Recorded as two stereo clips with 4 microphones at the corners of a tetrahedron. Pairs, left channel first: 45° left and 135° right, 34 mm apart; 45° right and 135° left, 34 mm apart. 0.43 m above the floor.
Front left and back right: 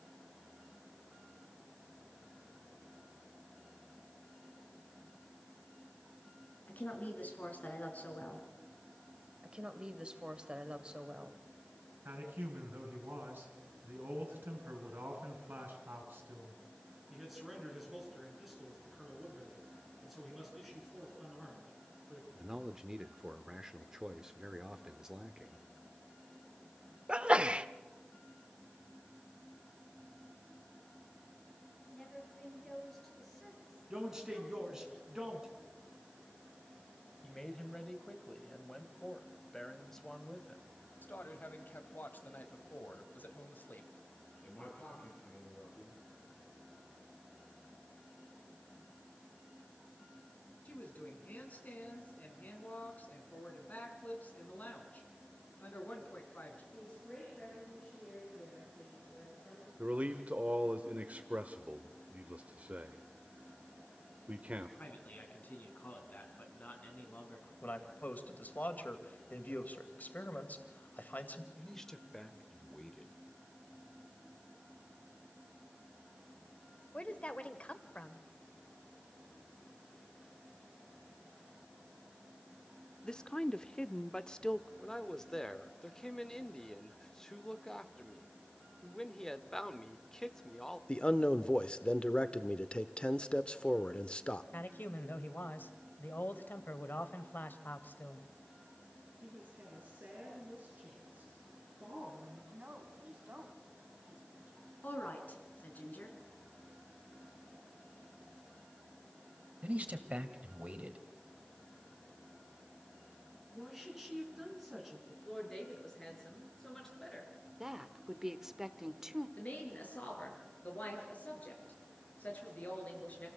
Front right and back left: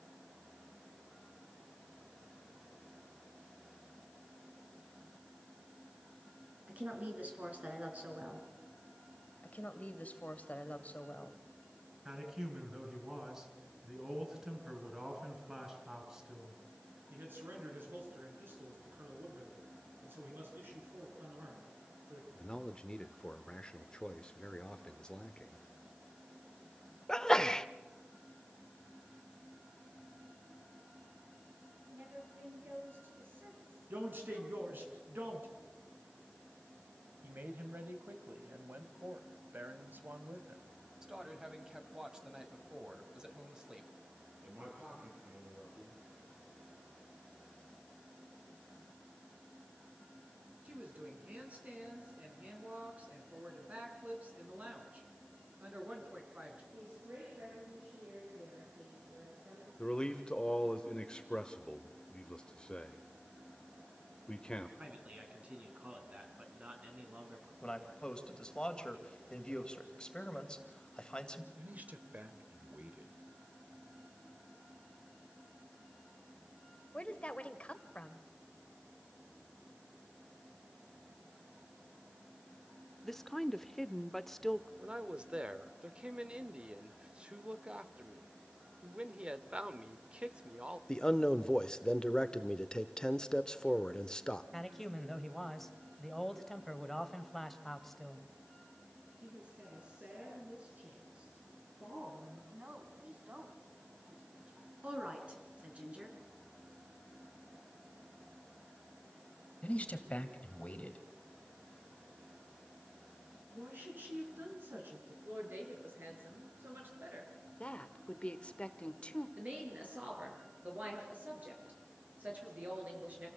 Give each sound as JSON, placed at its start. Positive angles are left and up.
{"t": 6.7, "sound": "a woman speaking", "azimuth_deg": 90, "distance_m": 4.5}
{"t": 9.4, "sound": "a woman speaking", "azimuth_deg": -75, "distance_m": 2.0}
{"t": 12.1, "sound": "a man speaking", "azimuth_deg": -145, "distance_m": 4.5}
{"t": 17.1, "sound": "a man speaking", "azimuth_deg": 140, "distance_m": 6.5}
{"t": 22.4, "sound": "a man speaking", "azimuth_deg": -75, "distance_m": 0.8}
{"t": 27.1, "sound": "a sneeze", "azimuth_deg": -100, "distance_m": 0.9}
{"t": 31.9, "sound": "a woman speaking", "azimuth_deg": 135, "distance_m": 7.0}
{"t": 33.9, "sound": "a man speaking", "azimuth_deg": 155, "distance_m": 4.5}
{"t": 37.2, "sound": "a man speaking", "azimuth_deg": 125, "distance_m": 1.9}
{"t": 41.0, "sound": "a man speaking", "azimuth_deg": 65, "distance_m": 2.0}
{"t": 44.4, "sound": "a man speaking", "azimuth_deg": 105, "distance_m": 8.5}
{"t": 50.6, "sound": "a woman speaking", "azimuth_deg": 90, "distance_m": 4.5}
{"t": 56.7, "sound": "a woman speaking", "azimuth_deg": 125, "distance_m": 7.0}
{"t": 59.8, "sound": "a man speaking", "azimuth_deg": -100, "distance_m": 1.2}
{"t": 64.8, "sound": "a man speaking", "azimuth_deg": 85, "distance_m": 4.0}
{"t": 67.6, "sound": "a man speaking", "azimuth_deg": 20, "distance_m": 2.0}
{"t": 71.6, "sound": "a man speaking", "azimuth_deg": 125, "distance_m": 1.6}
{"t": 76.9, "sound": "a woman speaking", "azimuth_deg": 0, "distance_m": 1.6}
{"t": 83.0, "sound": "a woman speaking", "azimuth_deg": 20, "distance_m": 0.8}
{"t": 84.8, "sound": "a man speaking", "azimuth_deg": 115, "distance_m": 1.1}
{"t": 90.9, "sound": "a man speaking", "azimuth_deg": 10, "distance_m": 0.9}
{"t": 94.5, "sound": "a man speaking", "azimuth_deg": 40, "distance_m": 1.8}
{"t": 99.2, "sound": "a woman speaking", "azimuth_deg": -165, "distance_m": 7.0}
{"t": 102.5, "sound": "a woman speaking", "azimuth_deg": -175, "distance_m": 3.5}
{"t": 104.8, "sound": "a woman speaking", "azimuth_deg": 85, "distance_m": 4.5}
{"t": 109.6, "sound": "a man speaking", "azimuth_deg": -90, "distance_m": 2.0}
{"t": 113.5, "sound": "a woman speaking", "azimuth_deg": 145, "distance_m": 6.0}
{"t": 115.2, "sound": "a woman speaking", "azimuth_deg": 125, "distance_m": 5.5}
{"t": 117.6, "sound": "a woman speaking", "azimuth_deg": -65, "distance_m": 1.2}
{"t": 119.4, "sound": "a woman speaking", "azimuth_deg": 95, "distance_m": 6.5}